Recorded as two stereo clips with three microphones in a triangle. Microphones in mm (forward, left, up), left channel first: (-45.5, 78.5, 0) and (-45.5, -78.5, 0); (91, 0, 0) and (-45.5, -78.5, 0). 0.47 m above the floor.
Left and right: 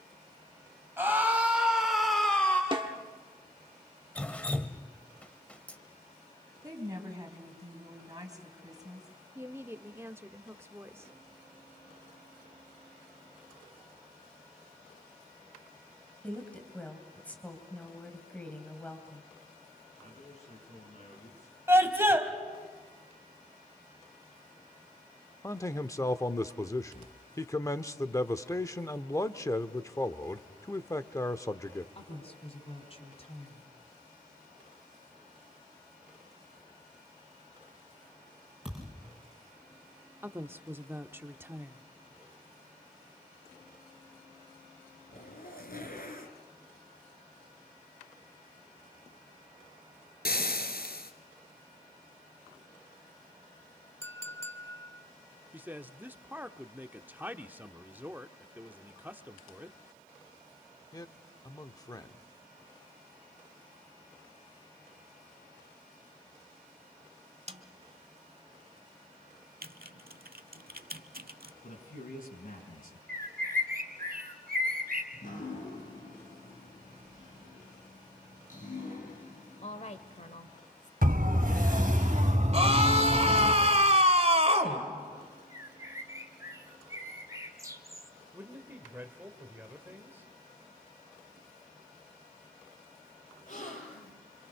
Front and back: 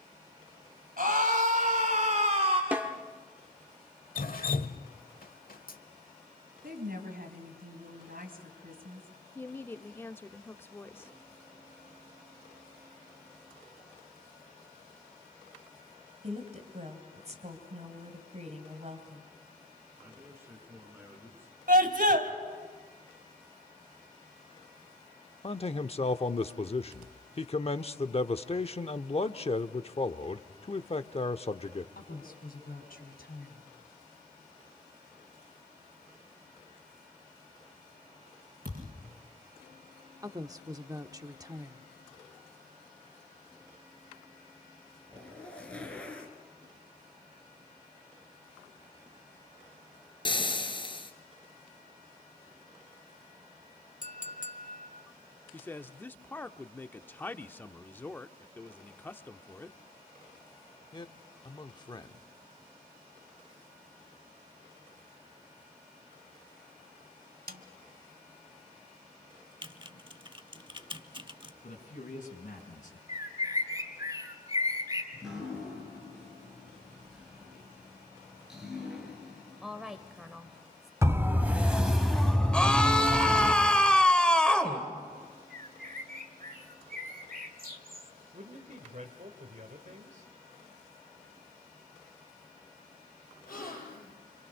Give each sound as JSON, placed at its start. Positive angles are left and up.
{"t": 1.0, "sound": "a scream", "azimuth_deg": -165, "distance_m": 3.0}
{"t": 2.7, "sound": "a snare drum", "azimuth_deg": -80, "distance_m": 1.4}
{"t": 4.2, "sound": "dripping", "azimuth_deg": 10, "distance_m": 1.0}
{"t": 6.6, "sound": "a woman speaking", "azimuth_deg": -155, "distance_m": 4.0}
{"t": 9.3, "sound": "a woman speaking", "azimuth_deg": -30, "distance_m": 0.8}
{"t": 16.2, "sound": "a woman speaking", "azimuth_deg": 170, "distance_m": 3.0}
{"t": 20.0, "sound": "a man speaking", "azimuth_deg": 135, "distance_m": 6.0}
{"t": 21.7, "sound": "a scream", "azimuth_deg": -165, "distance_m": 2.5}
{"t": 25.4, "sound": "a man speaking", "azimuth_deg": 35, "distance_m": 0.8}
{"t": 31.9, "sound": "a woman speaking", "azimuth_deg": 40, "distance_m": 4.5}
{"t": 38.6, "sound": "a thud", "azimuth_deg": -175, "distance_m": 6.5}
{"t": 40.2, "sound": "a woman speaking", "azimuth_deg": -140, "distance_m": 0.8}
{"t": 45.1, "sound": "a zipper", "azimuth_deg": 115, "distance_m": 3.5}
{"t": 50.2, "sound": "frying", "azimuth_deg": 90, "distance_m": 2.0}
{"t": 54.0, "sound": "a clink", "azimuth_deg": 20, "distance_m": 0.8}
{"t": 55.5, "sound": "a man speaking", "azimuth_deg": -30, "distance_m": 0.7}
{"t": 60.9, "sound": "a man speaking", "azimuth_deg": 50, "distance_m": 1.0}
{"t": 67.5, "sound": "a snare drum", "azimuth_deg": -135, "distance_m": 1.3}
{"t": 69.6, "sound": "typing on a keyboard", "azimuth_deg": -90, "distance_m": 0.9}
{"t": 71.6, "sound": "a man speaking", "azimuth_deg": 65, "distance_m": 5.5}
{"t": 73.1, "sound": "a bird", "azimuth_deg": -80, "distance_m": 2.5}
{"t": 75.1, "sound": "dripping", "azimuth_deg": 125, "distance_m": 8.5}
{"t": 79.6, "sound": "a woman speaking", "azimuth_deg": 125, "distance_m": 1.5}
{"t": 81.0, "sound": "a siren", "azimuth_deg": -75, "distance_m": 2.5}
{"t": 82.5, "sound": "a scream", "azimuth_deg": -55, "distance_m": 2.5}
{"t": 85.5, "sound": "a bird", "azimuth_deg": -155, "distance_m": 1.6}
{"t": 88.3, "sound": "a man speaking", "azimuth_deg": -165, "distance_m": 2.5}
{"t": 93.5, "sound": "a gasp", "azimuth_deg": 60, "distance_m": 5.5}